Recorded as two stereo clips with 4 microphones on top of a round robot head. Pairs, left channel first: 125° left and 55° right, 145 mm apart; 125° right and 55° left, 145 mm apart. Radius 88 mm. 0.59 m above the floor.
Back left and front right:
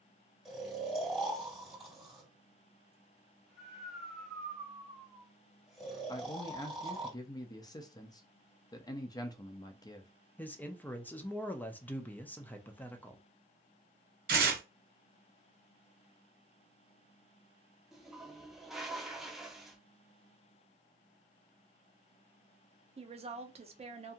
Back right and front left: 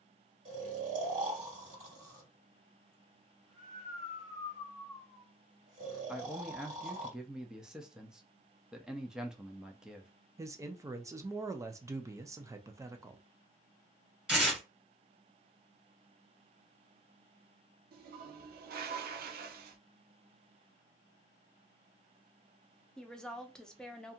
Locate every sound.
0.5 s snoring: 35° left, 1.9 m
6.1 s a man speaking: 135° left, 0.6 m
10.4 s a man speaking: 70° left, 0.5 m
14.3 s tearing paper: 35° right, 1.5 m
17.9 s a toilet flushing: 35° left, 0.6 m
23.0 s a woman speaking: 45° right, 0.7 m